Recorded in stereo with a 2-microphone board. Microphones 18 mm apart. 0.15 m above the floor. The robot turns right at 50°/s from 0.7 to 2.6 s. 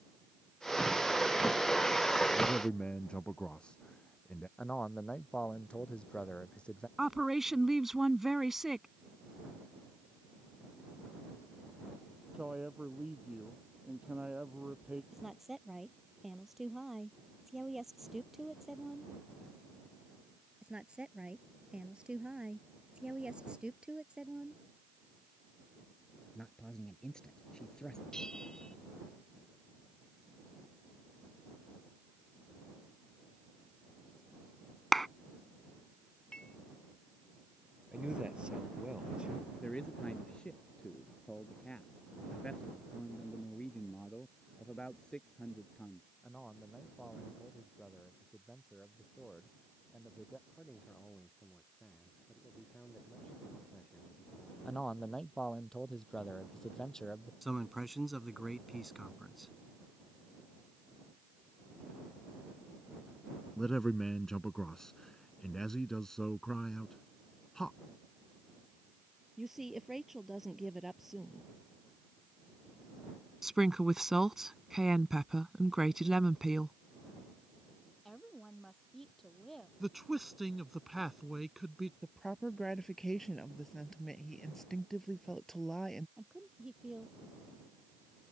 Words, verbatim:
Let every man jump across. And anon, the Nightfallen told his brother of his adventure. Operation leaves one very sick. Shall I ever leave you? And can I ever repay? It's not set right. Panel's too high. See how he has to stoop to it, said one. It's not set right. Panel's too high. See how he has to stoop to it, said one. Not pausing an instant, she thrust. I knew that sound well, too. There is a kind of ship, too, called the Cap, a vessel formed on the Norwegian model of about six hundred tons. Anon, the Nightfallen told his brother of his adventure of the sword, and of the death. Partings are always somewhat sad, but it will be found that much of the pleasure will be. Anon, the Nightfallen told his brother of his adventure of the. Some impressions of the Great Peace Conference. Let every man jump across, and as he does so, cry out, "Ha!" You see, if Rachel doesn't give it up soon. Sprinkle with salt, cayenne pepper, and grated lemon peel. Everyone must eat to live. The twisting of the pathway could be the proper gratification of the sentiment he instinctively felt to lie in. And couldn't he feel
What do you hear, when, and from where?
2.3 s a man speaking: 75° left (ahead or behind); by 4.5 s 60° left (ahead or behind)
4.6 s a man speaking: 75° left (ahead or behind)
7.0 s a woman speaking: 15° right (ahead or behind)
12.3 s a man speaking: 75° right (ahead or behind)
15.1 s a woman speaking: 20° right (ahead or behind)
20.6 s a woman speaking: 65° right (ahead or behind)
26.4 s a man speaking: 45° left (ahead or behind)
28.1 s a bell: 40° left (ahead or behind)
34.9 s a clap: 10° left (ahead or behind)
36.3 s dishes clattering: 85° left
37.9 s a man speaking: 70° right (ahead or behind)
39.6 s a man speaking: 60° left (ahead or behind)
46.2 s a man speaking: 15° left (ahead or behind)
50.5 s a man speaking: 70° left (ahead or behind)
54.6 s a man speaking: 35° left (ahead or behind)
57.4 s a man speaking: centre (ahead or behind)
63.6 s a man speaking: 25° left (ahead or behind)
69.4 s a woman speaking: 20° right (ahead or behind)
73.4 s a woman speaking: 20° right (ahead or behind)
78.0 s a woman speaking: 15° left (ahead or behind)
79.8 s a man speaking: 5° right (ahead or behind)
82.0 s a woman speaking: 20° left (ahead or behind)
86.2 s a woman speaking: 50° right (ahead or behind)